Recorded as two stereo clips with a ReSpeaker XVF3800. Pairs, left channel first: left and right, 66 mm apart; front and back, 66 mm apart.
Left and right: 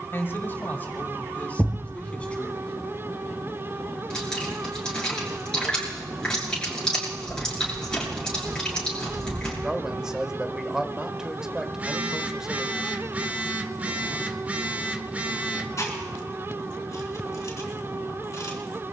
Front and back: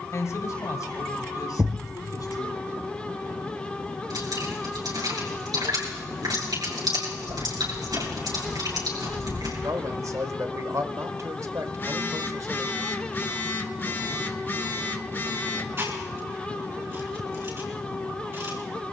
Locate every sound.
0.1 s a man speaking: 40° left, 2 m; by 2.6 s 15° left, 4 m
1.6 s a thud: 165° left, 2 m
4.1 s dripping: 165° left, 8.5 m
9.6 s a man speaking: 170° right, 1.3 m
11.7 s a phone buzzing: 35° right, 1.1 m
15.8 s chewing: 130° left, 4 m